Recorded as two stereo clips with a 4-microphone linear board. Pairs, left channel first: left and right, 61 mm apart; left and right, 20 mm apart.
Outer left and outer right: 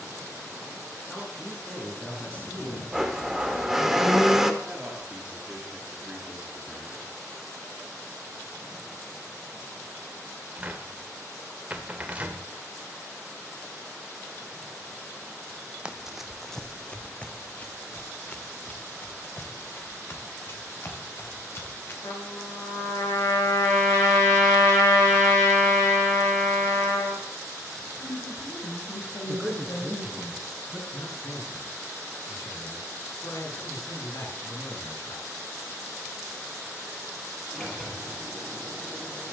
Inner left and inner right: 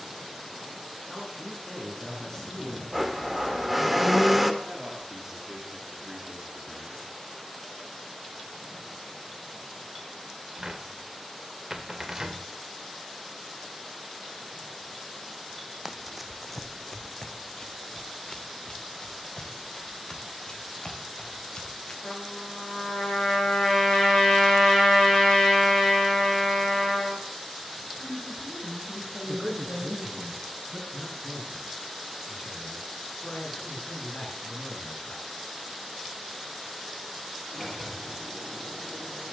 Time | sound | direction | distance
1.1 | a man speaking | 25° left (ahead or behind) | 6 m
2.9 | a blender | 5° right (ahead or behind) | 1.4 m
4.6 | a man speaking | 15° right (ahead or behind) | 4.5 m
10.6 | a cupboard door | 25° right (ahead or behind) | 1.7 m
15.8 | running footsteps | 15° right (ahead or behind) | 0.8 m
22.0 | a trumpet | 70° left (ahead or behind) | 8 m
27.9 | a woman speaking | 65° left (ahead or behind) | 3 m
29.3 | a man speaking | 5° left (ahead or behind) | 4.5 m
30.9 | a man speaking | 70° left (ahead or behind) | 6 m
37.5 | a sliding door | 5° left (ahead or behind) | 5.5 m